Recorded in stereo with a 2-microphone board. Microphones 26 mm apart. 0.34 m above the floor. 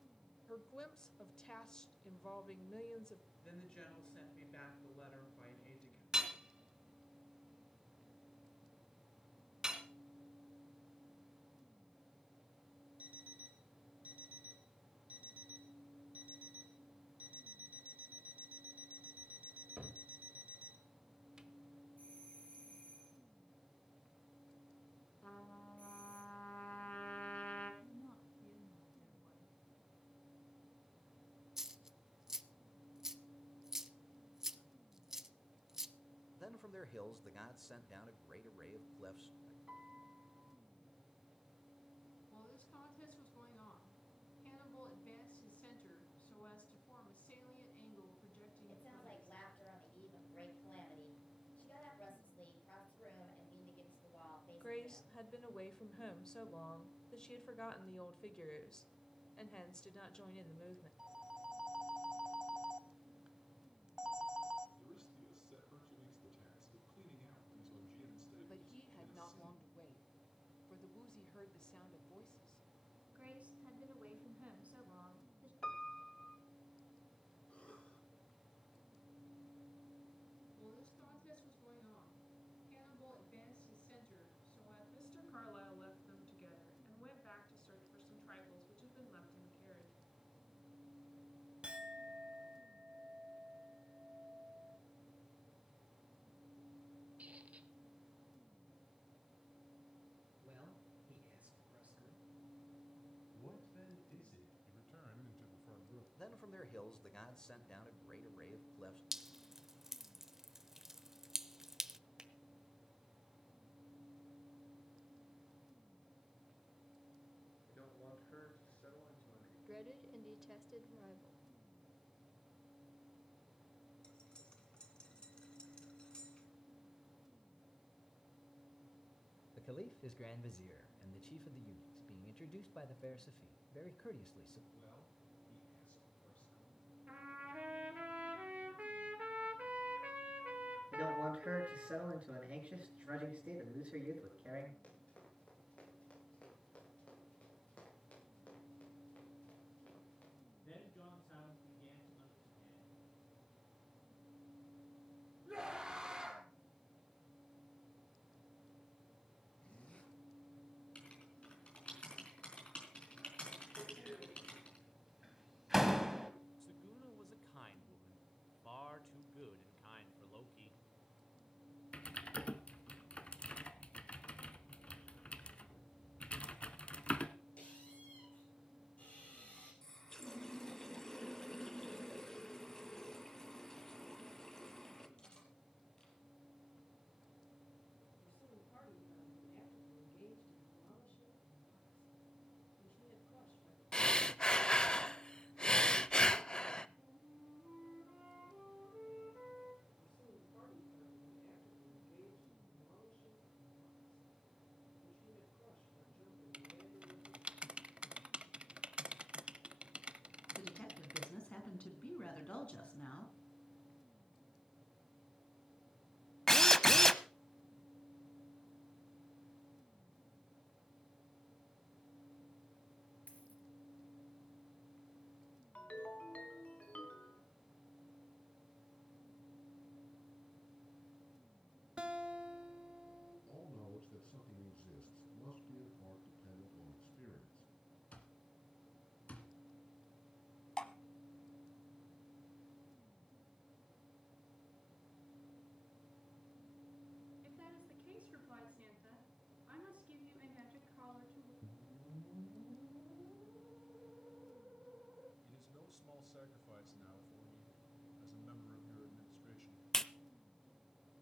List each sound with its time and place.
0.5 s a woman speaking: 25° left (ahead or behind), 1.0 m
3.4 s a woman speaking: 40° left (ahead or behind), 4.5 m
6.1 s hammering: 30° right (ahead or behind), 2.5 m
13.0 s an alarm clock: 75° right (ahead or behind), 1.5 m
19.8 s a cupboard door: 30° right (ahead or behind), 1.1 m
22.0 s a doorbell: 75° left (ahead or behind), 7 m
25.2 s a trumpet: 65° left (ahead or behind), 2 m
27.8 s a woman speaking: 10° left (ahead or behind), 2.5 m
31.6 s a dropped coin: 20° right (ahead or behind), 0.6 m
36.4 s a man speaking: 10° right (ahead or behind), 1.0 m
39.7 s a piano: 50° right (ahead or behind), 2.5 m
42.3 s a woman speaking: 65° left (ahead or behind), 3.5 m
48.7 s a woman speaking: 80° left, 6.5 m
54.6 s a woman speaking: 25° left (ahead or behind), 1.4 m
61.0 s a phone ringing: 30° right (ahead or behind), 1.2 m
64.8 s a man speaking: 20° right (ahead or behind), 7.5 m
68.5 s a woman speaking: 30° left (ahead or behind), 1.2 m
73.2 s a woman speaking: 70° right (ahead or behind), 3 m
75.6 s a piano: 40° left (ahead or behind), 1.4 m
77.5 s a cough: 65° left (ahead or behind), 9.5 m
80.6 s a woman speaking: 45° left (ahead or behind), 6 m
84.9 s a woman speaking: 35° left (ahead or behind), 3.5 m
91.6 s a clink: 50° right (ahead or behind), 0.9 m
97.2 s a squeak: 65° right (ahead or behind), 0.6 m
100.4 s a man speaking: 75° right (ahead or behind), 4 m
103.3 s a man speaking: 60° left (ahead or behind), 2.0 m
104.7 s a man speaking: centre (ahead or behind), 1.8 m
106.2 s a man speaking: 30° left (ahead or behind), 1.4 m
109.1 s dripping: 20° right (ahead or behind), 0.6 m
112.2 s a finger snap: 35° right (ahead or behind), 1.4 m
117.7 s a man speaking: 75° left (ahead or behind), 4 m
119.7 s a woman speaking: 10° right (ahead or behind), 1.1 m
124.0 s cutlery clinking: 40° left (ahead or behind), 2 m
129.6 s a man speaking: 25° left (ahead or behind), 1.0 m
134.7 s a man speaking: 80° left, 10 m
137.1 s a trumpet: 75° right (ahead or behind), 2.5 m
140.9 s a man speaking: 55° right (ahead or behind), 4.5 m
144.8 s running footsteps: 65° left (ahead or behind), 9 m; by 150.3 s 80° left, 7.5 m
150.6 s a man speaking: 50° left (ahead or behind), 4 m
155.5 s a scream: 30° right (ahead or behind), 6 m
159.6 s a zipper: 60° left (ahead or behind), 6 m
160.9 s writing: 50° left (ahead or behind), 4.5 m
163.8 s a door slam: 10° right (ahead or behind), 1.9 m
166.6 s a man speaking: 10° left (ahead or behind), 0.9 m
171.9 s typing on a keyboard: 50° left (ahead or behind), 1.0 m
177.6 s a squeak: 75° left (ahead or behind), 10 m
179.8 s a running tap: 20° left (ahead or behind), 1.3 m
185.2 s cutlery clinking: 35° left (ahead or behind), 4.5 m
188.1 s a woman speaking: 80° left, 7.5 m
193.9 s breathing: 35° left (ahead or behind), 0.5 m
197.0 s a flute: 40° right (ahead or behind), 5 m
199.9 s a woman speaking: 50° left (ahead or behind), 7 m
206.5 s writing: 55° right (ahead or behind), 0.6 m
210.6 s a woman speaking: 55° left (ahead or behind), 3.5 m
216.5 s a drill: 20° left (ahead or behind), 0.7 m
223.3 s a dropped coin: 80° left, 2.5 m
225.8 s a ringtone: 60° left (ahead or behind), 2.5 m
232.0 s a guitar: 50° right (ahead or behind), 1.2 m
233.5 s a man speaking: 45° left (ahead or behind), 7 m
238.1 s an alarm clock: 70° left (ahead or behind), 1.9 m
240.8 s dripping: 40° left (ahead or behind), 1.0 m
247.4 s a woman speaking: 65° right (ahead or behind), 5 m
251.6 s a whoosh: 25° right (ahead or behind), 0.8 m
255.4 s a man speaking: 10° right (ahead or behind), 1.7 m
259.9 s a clap: 20° left (ahead or behind), 0.6 m